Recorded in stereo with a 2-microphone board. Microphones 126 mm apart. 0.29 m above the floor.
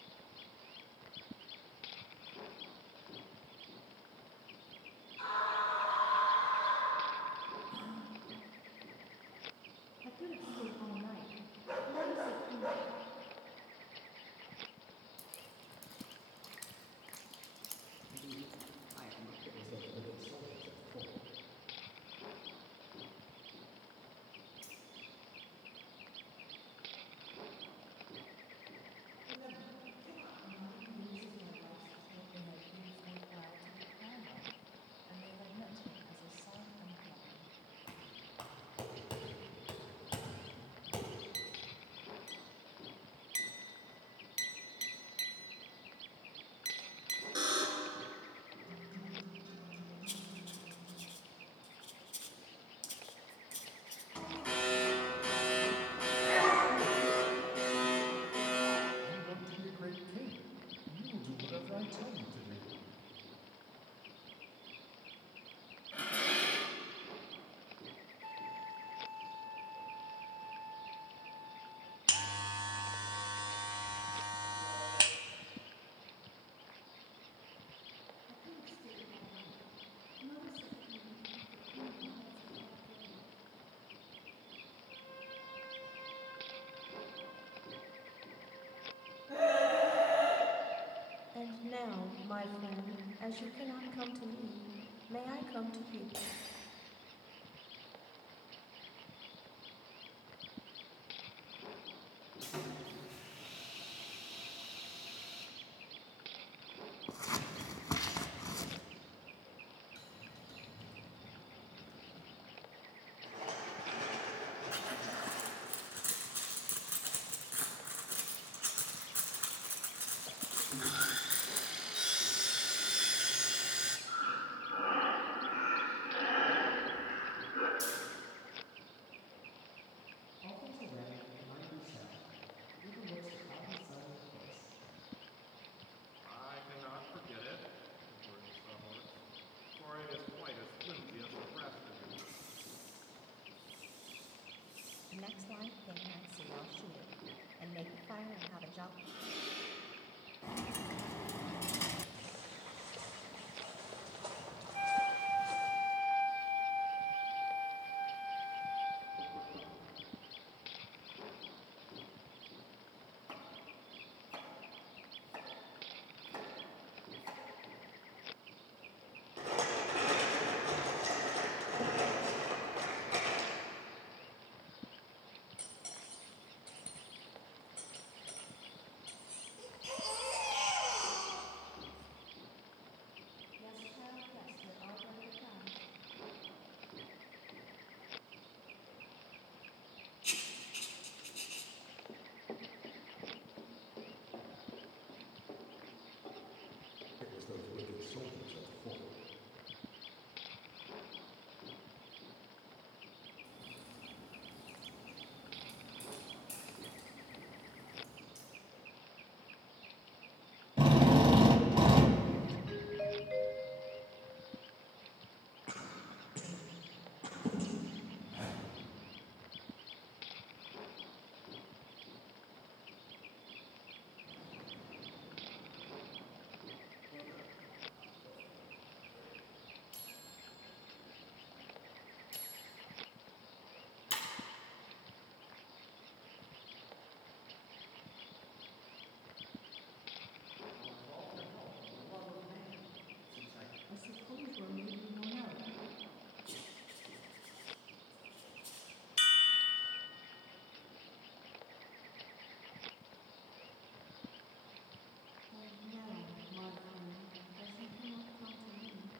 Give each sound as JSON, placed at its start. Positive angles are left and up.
{"t": 5.2, "sound": "a scream", "side_deg": 55, "distance_m": 5.0}
{"t": 7.7, "sound": "a gasp", "side_deg": -70, "distance_m": 6.5}
{"t": 10.0, "sound": "a woman speaking", "side_deg": 40, "distance_m": 2.5}
{"t": 11.7, "sound": "a dog barking", "side_deg": -5, "distance_m": 4.5}
{"t": 15.2, "sound": "dripping", "side_deg": 0, "distance_m": 1.3}
{"t": 18.0, "sound": "a man speaking", "side_deg": -10, "distance_m": 2.5}
{"t": 19.4, "sound": "a man speaking", "side_deg": -40, "distance_m": 3.0}
{"t": 24.6, "sound": "keys jangling", "side_deg": -60, "distance_m": 4.0}
{"t": 29.3, "sound": "a woman speaking", "side_deg": -65, "distance_m": 3.5}
{"t": 32.3, "sound": "a woman speaking", "side_deg": 35, "distance_m": 1.8}
{"t": 37.9, "sound": "knocking", "side_deg": 40, "distance_m": 1.9}
{"t": 41.3, "sound": "a clink", "side_deg": -60, "distance_m": 1.1}
{"t": 47.4, "sound": "a buzzer", "side_deg": -40, "distance_m": 1.6}
{"t": 48.7, "sound": "a guitar", "side_deg": -45, "distance_m": 1.9}
{"t": 50.1, "sound": "writing", "side_deg": 75, "distance_m": 0.9}
{"t": 54.1, "sound": "an alarm", "side_deg": 10, "distance_m": 1.4}
{"t": 59.0, "sound": "a man speaking", "side_deg": -35, "distance_m": 1.5}
{"t": 65.9, "sound": "dishes clattering", "side_deg": 15, "distance_m": 1.0}
{"t": 68.2, "sound": "a flute", "side_deg": -45, "distance_m": 0.9}
{"t": 72.1, "sound": "a buzzer", "side_deg": -35, "distance_m": 0.5}
{"t": 78.3, "sound": "a woman speaking", "side_deg": -50, "distance_m": 4.0}
{"t": 84.8, "sound": "a trumpet", "side_deg": 80, "distance_m": 3.0}
{"t": 89.3, "sound": "a scream", "side_deg": -25, "distance_m": 6.5}
{"t": 91.3, "sound": "a woman speaking", "side_deg": 5, "distance_m": 1.2}
{"t": 96.1, "sound": "breaking glass", "side_deg": -50, "distance_m": 5.0}
{"t": 102.4, "sound": "sawing", "side_deg": 5, "distance_m": 3.5}
{"t": 107.1, "sound": "scissors", "side_deg": 30, "distance_m": 0.8}
{"t": 110.0, "sound": "a bell", "side_deg": 35, "distance_m": 1.4}
{"t": 113.2, "sound": "a rattle", "side_deg": -80, "distance_m": 5.0}
{"t": 114.7, "sound": "a zipper", "side_deg": -20, "distance_m": 2.0}
{"t": 120.7, "sound": "sawing", "side_deg": -10, "distance_m": 1.0}
{"t": 124.1, "sound": "breathing", "side_deg": 60, "distance_m": 3.0}
{"t": 127.8, "sound": "a dropped coin", "side_deg": -30, "distance_m": 5.5}
{"t": 130.4, "sound": "a man speaking", "side_deg": 60, "distance_m": 2.0}
{"t": 136.2, "sound": "a man speaking", "side_deg": 10, "distance_m": 2.5}
{"t": 142.2, "sound": "a running tap", "side_deg": -75, "distance_m": 5.5}
{"t": 145.1, "sound": "a woman speaking", "side_deg": -10, "distance_m": 0.9}
{"t": 149.0, "sound": "dishes clattering", "side_deg": -70, "distance_m": 6.5}
{"t": 150.4, "sound": "a dropped coin", "side_deg": 20, "distance_m": 0.6}
{"t": 152.1, "sound": "footsteps", "side_deg": -60, "distance_m": 4.0}
{"t": 154.7, "sound": "a flute", "side_deg": -65, "distance_m": 2.5}
{"t": 159.2, "sound": "knocking", "side_deg": -80, "distance_m": 6.5}
{"t": 163.3, "sound": "chopping", "side_deg": -40, "distance_m": 3.0}
{"t": 169.4, "sound": "a rattle", "side_deg": -65, "distance_m": 3.0}
{"t": 175.6, "sound": "cutlery clinking", "side_deg": -10, "distance_m": 3.0}
{"t": 179.6, "sound": "a baby crying", "side_deg": -75, "distance_m": 3.5}
{"t": 183.6, "sound": "a woman speaking", "side_deg": 50, "distance_m": 1.4}
{"t": 190.2, "sound": "writing", "side_deg": 65, "distance_m": 1.4}
{"t": 192.1, "sound": "running footsteps", "side_deg": 20, "distance_m": 1.1}
{"t": 197.2, "sound": "a man speaking", "side_deg": 40, "distance_m": 3.0}
{"t": 203.4, "sound": "a crack", "side_deg": 65, "distance_m": 7.5}
{"t": 208.3, "sound": "keys jangling", "side_deg": -5, "distance_m": 4.0}
{"t": 210.8, "sound": "a drill", "side_deg": -40, "distance_m": 0.8}
{"t": 212.7, "sound": "a doorbell", "side_deg": -5, "distance_m": 1.7}
{"t": 215.7, "sound": "a thud", "side_deg": -85, "distance_m": 6.0}
{"t": 218.2, "sound": "a whoosh", "side_deg": -20, "distance_m": 1.7}
{"t": 224.2, "sound": "an explosion", "side_deg": -15, "distance_m": 6.5}
{"t": 227.1, "sound": "a bicycle bell", "side_deg": 50, "distance_m": 4.5}
{"t": 234.1, "sound": "breaking glass", "side_deg": 55, "distance_m": 2.0}
{"t": 240.8, "sound": "a man speaking", "side_deg": 15, "distance_m": 5.5}
{"t": 243.9, "sound": "a woman speaking", "side_deg": -45, "distance_m": 2.5}
{"t": 246.4, "sound": "writing", "side_deg": -60, "distance_m": 6.0}
{"t": 249.2, "sound": "a chime", "side_deg": 70, "distance_m": 0.6}
{"t": 255.5, "sound": "a woman speaking", "side_deg": -40, "distance_m": 2.5}